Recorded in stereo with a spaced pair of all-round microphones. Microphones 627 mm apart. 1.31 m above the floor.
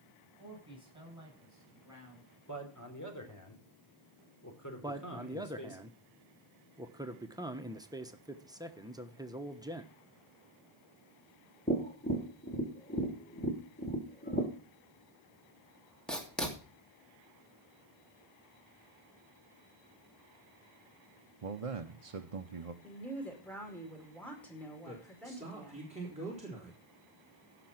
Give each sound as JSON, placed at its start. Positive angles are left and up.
{"t": 0.4, "sound": "a man speaking", "side_deg": -25, "distance_m": 9.0}
{"t": 2.5, "sound": "a man speaking", "side_deg": 30, "distance_m": 3.5}
{"t": 4.8, "sound": "a man speaking", "side_deg": -5, "distance_m": 1.1}
{"t": 11.7, "sound": "tapping", "side_deg": 15, "distance_m": 1.7}
{"t": 16.1, "sound": "writing", "side_deg": 0, "distance_m": 3.0}
{"t": 21.4, "sound": "a man speaking", "side_deg": -60, "distance_m": 0.8}
{"t": 22.8, "sound": "a woman speaking", "side_deg": 0, "distance_m": 5.0}
{"t": 24.9, "sound": "a man speaking", "side_deg": -10, "distance_m": 4.0}